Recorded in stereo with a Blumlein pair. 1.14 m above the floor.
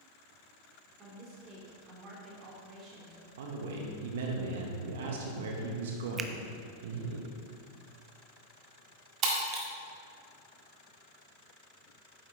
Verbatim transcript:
On this date, a market alteration took place. On the way, he met a man who asked him where he was going, and he knew.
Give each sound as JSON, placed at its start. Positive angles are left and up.
{"t": 1.0, "sound": "a woman speaking", "azimuth_deg": -30, "distance_m": 3.0}
{"t": 3.4, "sound": "a man speaking", "azimuth_deg": -55, "distance_m": 1.6}
{"t": 6.2, "sound": "a finger snap", "azimuth_deg": -20, "distance_m": 0.6}
{"t": 9.2, "sound": "breaking glass", "azimuth_deg": -35, "distance_m": 1.7}